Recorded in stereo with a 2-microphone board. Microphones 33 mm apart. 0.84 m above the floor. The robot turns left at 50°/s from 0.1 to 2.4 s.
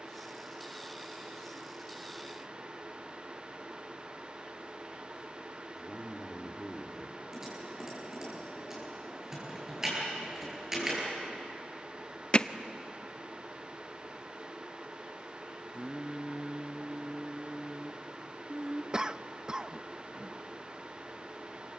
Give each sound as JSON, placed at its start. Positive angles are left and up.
{"t": 5.8, "sound": "a man speaking", "side_deg": -5, "distance_m": 1.6}
{"t": 7.3, "sound": "typing on a keyboard", "side_deg": -10, "distance_m": 8.5}
{"t": 12.3, "sound": "hammering", "side_deg": 30, "distance_m": 0.6}
{"t": 15.7, "sound": "singing", "side_deg": -25, "distance_m": 0.9}
{"t": 18.9, "sound": "a cough", "side_deg": -25, "distance_m": 0.6}